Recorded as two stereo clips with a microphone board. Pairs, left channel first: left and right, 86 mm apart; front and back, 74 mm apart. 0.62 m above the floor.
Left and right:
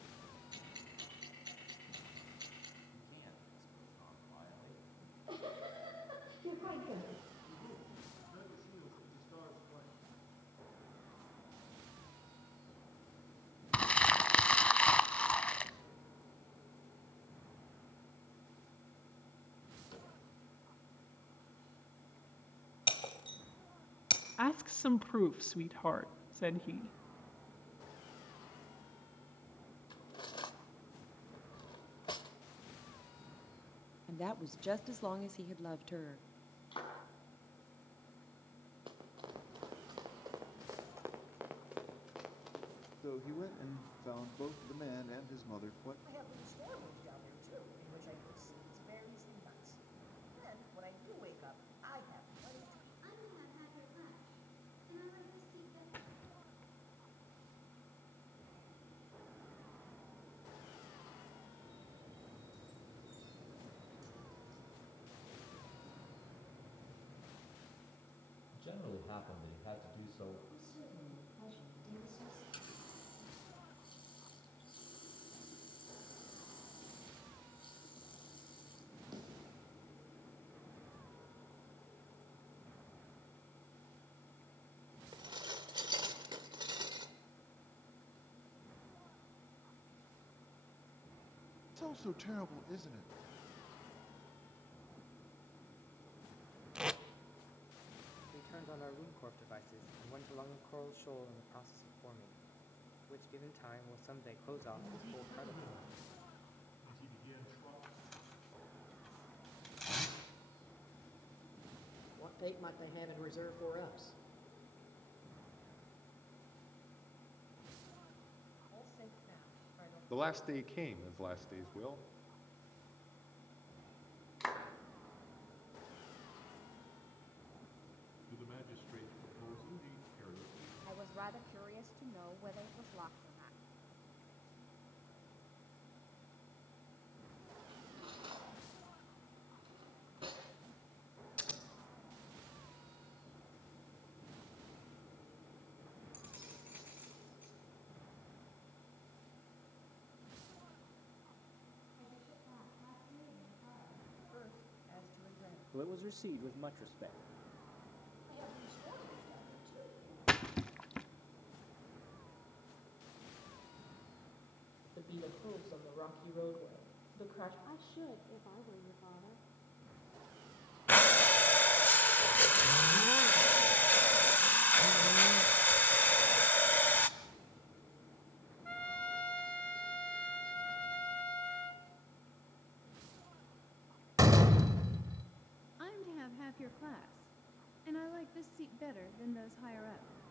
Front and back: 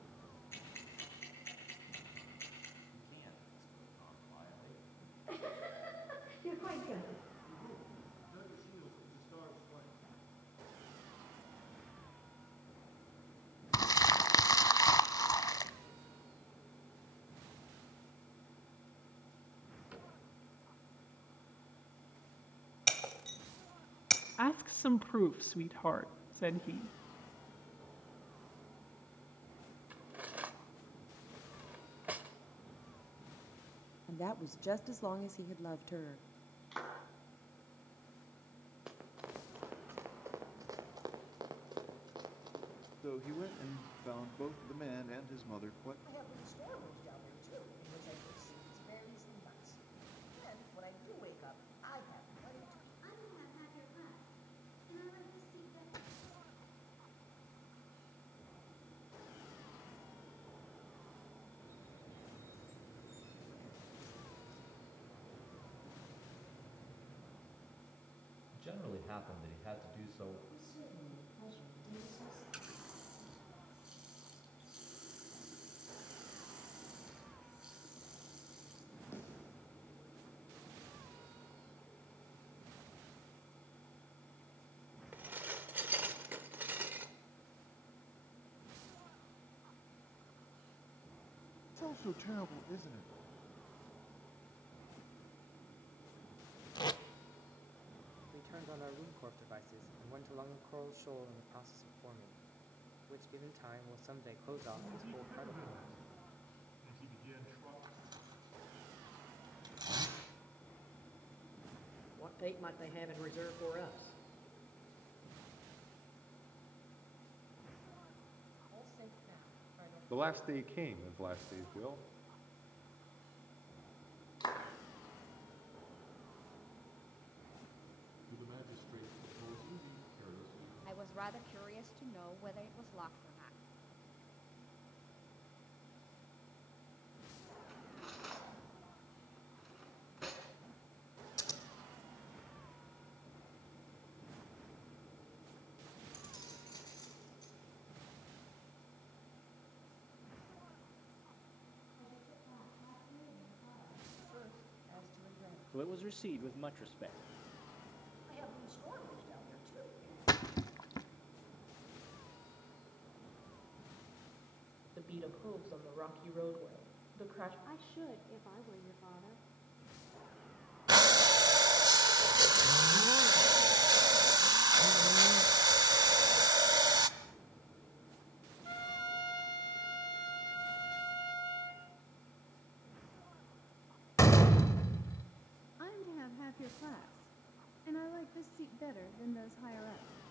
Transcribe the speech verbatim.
You're quite good. Spread the shields as the stars flame. Ask some proof, sweetheart, said he. And that was just as long as he had loved her. So he went and found both the man and his mother. What? I have little storerooms down there too, in which I put seeds, berries, and nuts. Then, when I do wake up, I have plenty to eat. I'm gonna have your lunch. Can I let you see them? It generally happened that he had to do so. It's certainly a pleasure to be associated. It's all so terrible, isn't it? We turned on our Ruhmkorff devices and went along a coral shoal in the process of forming, which given time will someday close off this whole part of it. And he began trying. What fate might they have in reserve for us? All safe now. The last day came, as last days will. To the magistrate proposed duty carelessly. I was rather curious to know whether it was locked or not. Well, it was received with much respect. I have little storerooms down there, too. The beat of hooves on the rocky roadway. The crash. I should, if I were your father. Your class, and I like this seat better than those higher up.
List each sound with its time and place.
0.5 s ticking: 55° right, 8 m
2.9 s a man speaking: 40° left, 4 m
5.0 s a giggle: 65° right, 8 m
7.4 s a man speaking: 45° left, 6 m
13.7 s crumpling: 15° left, 0.7 m
19.9 s a cupboard door: 105° left, 4.5 m
22.9 s breaking glass: 85° left, 1.8 m
24.4 s a woman speaking: 35° left, 0.5 m
29.9 s cutlery clinking: 115° left, 1.2 m
34.1 s a woman speaking: 15° left, 0.7 m
36.7 s a clap: 85° left, 5.5 m
38.9 s running footsteps: 100° right, 3.5 m; by 42.9 s 175° left, 4 m
43.0 s a man speaking: 70° left, 1.1 m
46.0 s a man speaking: 40° right, 3 m
53.0 s a woman speaking: 40° right, 6.5 m
55.9 s a splash: 25° left, 2 m
61.6 s a squeak: 45° right, 8 m
68.5 s a man speaking: 100° left, 2.5 m
70.5 s a woman speaking: 10° left, 7.5 m
72.5 s a running tap: 100° left, 4.5 m
79.1 s a snare drum: 55° right, 8.5 m
85.1 s dishes clattering: 115° right, 1.4 m
91.8 s a man speaking: 5° right, 0.6 m
96.8 s tape being pulled: 10° right, 0.7 m
98.3 s a man speaking: 145° left, 1.0 m
104.7 s a man speaking: 110° left, 7 m
107.8 s tearing paper: 175° left, 4.5 m
112.2 s a man speaking: 65° left, 1.8 m
118.7 s a woman speaking: 145° left, 3 m
120.1 s a man speaking: 175° left, 1.3 m
124.4 s a clap: straight ahead, 3.5 m
128.3 s a man speaking: 155° left, 4.5 m
130.8 s a woman speaking: 75° right, 0.9 m
137.7 s cutlery clinking: 90° right, 4.5 m
141.4 s scissors: 20° left, 1.9 m
146.1 s keys jangling: 20° right, 5 m
152.0 s a woman speaking: 10° right, 5.5 m
154.3 s a woman speaking: 145° left, 3 m
155.7 s a man speaking: 75° right, 0.7 m
158.3 s a man speaking: 100° right, 4.5 m
160.3 s a splash: 10° left, 0.6 m
165.0 s a woman speaking: 110° left, 3 m
167.7 s a woman speaking: 70° left, 1.3 m
170.9 s breathing: 160° left, 0.8 m
178.7 s a trumpet: 15° left, 2 m
184.2 s a door slam: 45° right, 1.5 m
185.8 s a woman speaking: straight ahead, 0.8 m